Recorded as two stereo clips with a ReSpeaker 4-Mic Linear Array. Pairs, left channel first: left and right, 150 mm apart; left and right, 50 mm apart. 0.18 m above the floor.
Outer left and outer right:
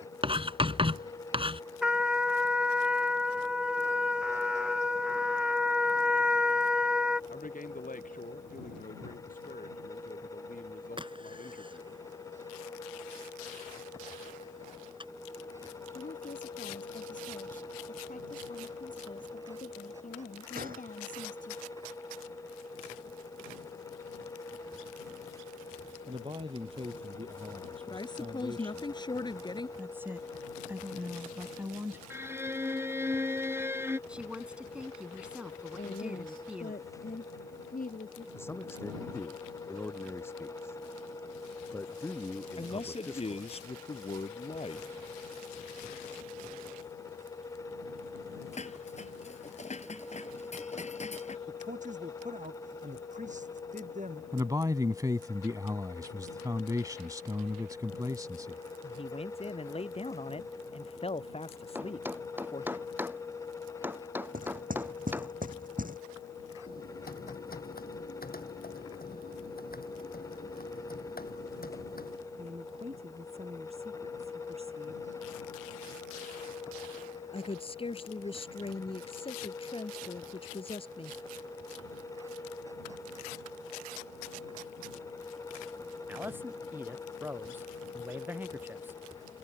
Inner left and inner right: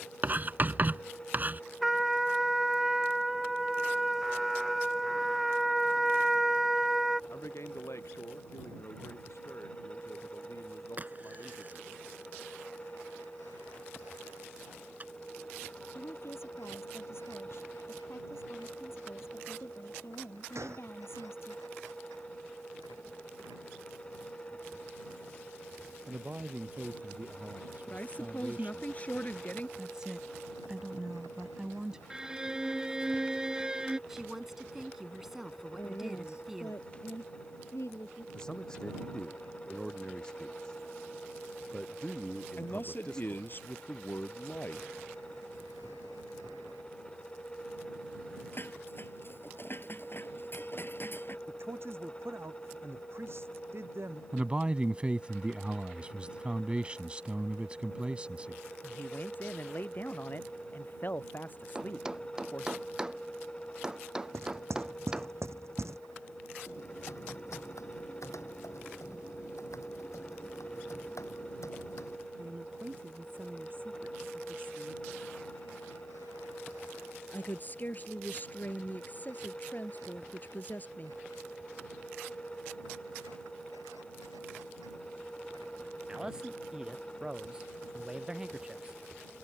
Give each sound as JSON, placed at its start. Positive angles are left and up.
{"t": 0.2, "sound": "writing", "side_deg": -35}
{"t": 1.8, "sound": "a trumpet", "side_deg": -5}
{"t": 7.3, "sound": "a man speaking", "side_deg": 65}
{"t": 11.0, "sound": "a crack", "side_deg": -35}
{"t": 15.9, "sound": "a woman speaking", "side_deg": 60}
{"t": 20.6, "sound": "a gunshot", "side_deg": -70}
{"t": 26.1, "sound": "a man speaking", "side_deg": -35}
{"t": 27.9, "sound": "a woman speaking", "side_deg": 30}
{"t": 29.8, "sound": "a woman speaking", "side_deg": -15}
{"t": 32.1, "sound": "a violin", "side_deg": -15}
{"t": 34.1, "sound": "a woman speaking", "side_deg": -5}
{"t": 35.8, "sound": "a woman speaking", "side_deg": 70}
{"t": 38.4, "sound": "a man speaking", "side_deg": 15}
{"t": 42.6, "sound": "a man speaking", "side_deg": 45}
{"t": 48.5, "sound": "dishes clattering", "side_deg": 50}
{"t": 51.5, "sound": "a man speaking", "side_deg": -55}
{"t": 54.3, "sound": "a man speaking", "side_deg": -25}
{"t": 58.8, "sound": "a man speaking", "side_deg": 40}
{"t": 61.8, "sound": "a thud", "side_deg": -15}
{"t": 64.3, "sound": "knocking", "side_deg": -65}
{"t": 66.7, "sound": "typing on a keyboard", "side_deg": 80}
{"t": 72.4, "sound": "a woman speaking", "side_deg": -40}
{"t": 77.3, "sound": "a woman speaking", "side_deg": 40}
{"t": 86.1, "sound": "a man speaking", "side_deg": -15}